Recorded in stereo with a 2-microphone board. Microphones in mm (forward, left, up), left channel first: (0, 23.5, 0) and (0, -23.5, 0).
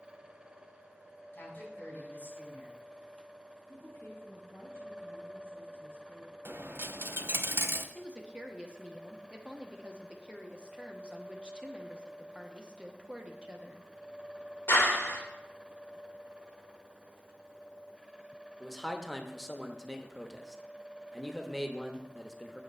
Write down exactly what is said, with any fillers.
Chapter thirty, the sinner. It was a curious meal, if only because of the curious terms on which two members of the party stood toward each other. It was high time for someone to make a protest, and you have made one that has been heard.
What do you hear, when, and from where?
1.3 s a woman speaking: 45° left (ahead or behind), 4.5 m
3.7 s a woman speaking: 50° left (ahead or behind), 4.5 m
6.5 s a dropped coin: 55° right (ahead or behind), 0.5 m
8.0 s a woman speaking: 20° right (ahead or behind), 1.1 m
14.7 s a clap: 70° left (ahead or behind), 1.8 m
18.6 s a man speaking: centre (ahead or behind), 0.9 m